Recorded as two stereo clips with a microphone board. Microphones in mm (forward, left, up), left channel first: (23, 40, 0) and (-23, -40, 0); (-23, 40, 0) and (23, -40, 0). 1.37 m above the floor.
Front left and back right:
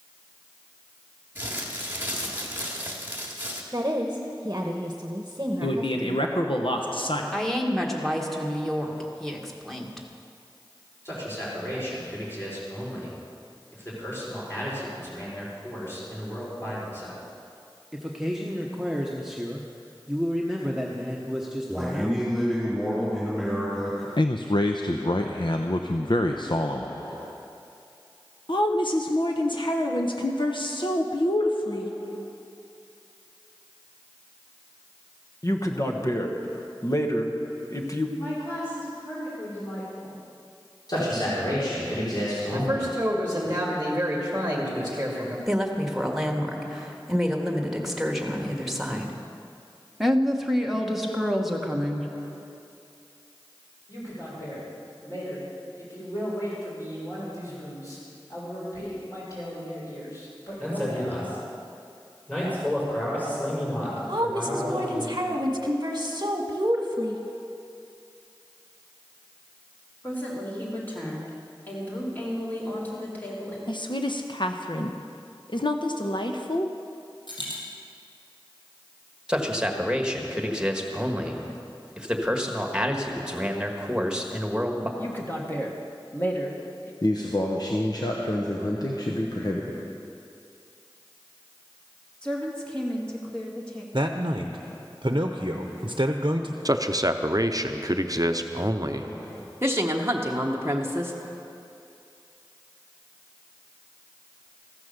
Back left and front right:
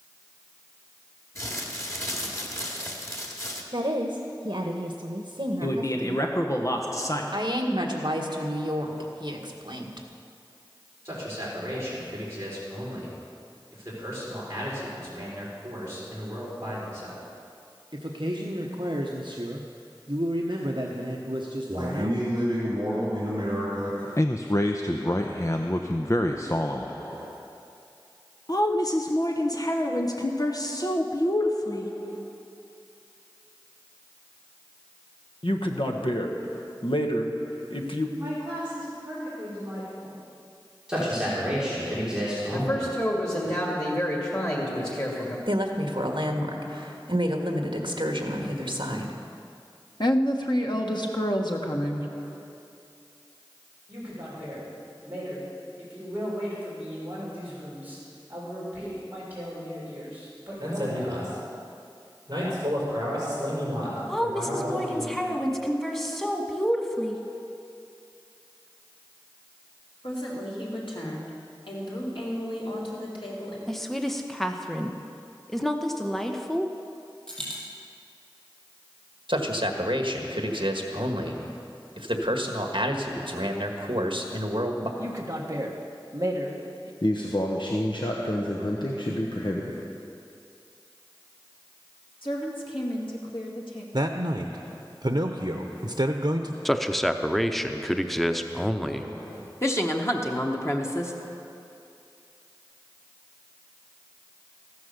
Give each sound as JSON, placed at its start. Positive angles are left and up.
{"t": 1.4, "sound": "crumpling", "azimuth_deg": 175, "distance_m": 1.7}
{"t": 3.7, "sound": "a woman speaking", "azimuth_deg": -70, "distance_m": 0.9}
{"t": 5.6, "sound": "a man speaking", "azimuth_deg": 70, "distance_m": 1.2}
{"t": 7.3, "sound": "a woman speaking", "azimuth_deg": -25, "distance_m": 1.6}
{"t": 11.1, "sound": "a man speaking", "azimuth_deg": 0, "distance_m": 5.5}
{"t": 17.9, "sound": "a man speaking", "azimuth_deg": -35, "distance_m": 1.0}
{"t": 21.7, "sound": "a man speaking", "azimuth_deg": -30, "distance_m": 4.0}
{"t": 24.2, "sound": "a man speaking", "azimuth_deg": 70, "distance_m": 0.6}
{"t": 28.5, "sound": "a woman speaking", "azimuth_deg": 80, "distance_m": 1.1}
{"t": 35.4, "sound": "a man speaking", "azimuth_deg": 110, "distance_m": 1.3}
{"t": 38.2, "sound": "a woman speaking", "azimuth_deg": 15, "distance_m": 4.0}
{"t": 40.9, "sound": "a man speaking", "azimuth_deg": 20, "distance_m": 3.0}
{"t": 42.5, "sound": "a man speaking", "azimuth_deg": 170, "distance_m": 2.0}
{"t": 45.5, "sound": "a woman speaking", "azimuth_deg": -35, "distance_m": 1.6}
{"t": 50.0, "sound": "a woman speaking", "azimuth_deg": 150, "distance_m": 1.4}
{"t": 53.9, "sound": "a man speaking", "azimuth_deg": 10, "distance_m": 6.0}
{"t": 60.6, "sound": "a man speaking", "azimuth_deg": -10, "distance_m": 5.5}
{"t": 64.1, "sound": "a woman speaking", "azimuth_deg": -165, "distance_m": 1.4}
{"t": 70.0, "sound": "a woman speaking", "azimuth_deg": 130, "distance_m": 3.5}
{"t": 73.7, "sound": "a woman speaking", "azimuth_deg": 35, "distance_m": 0.9}
{"t": 77.3, "sound": "a dropped coin", "azimuth_deg": 40, "distance_m": 4.5}
{"t": 79.3, "sound": "a man speaking", "azimuth_deg": -40, "distance_m": 1.5}
{"t": 85.0, "sound": "a man speaking", "azimuth_deg": -5, "distance_m": 1.5}
{"t": 87.0, "sound": "a man speaking", "azimuth_deg": 100, "distance_m": 1.1}
{"t": 92.2, "sound": "a woman speaking", "azimuth_deg": 140, "distance_m": 2.0}
{"t": 93.9, "sound": "a man speaking", "azimuth_deg": -85, "distance_m": 0.7}
{"t": 96.7, "sound": "a man speaking", "azimuth_deg": -150, "distance_m": 0.7}
{"t": 99.6, "sound": "a woman speaking", "azimuth_deg": 180, "distance_m": 1.0}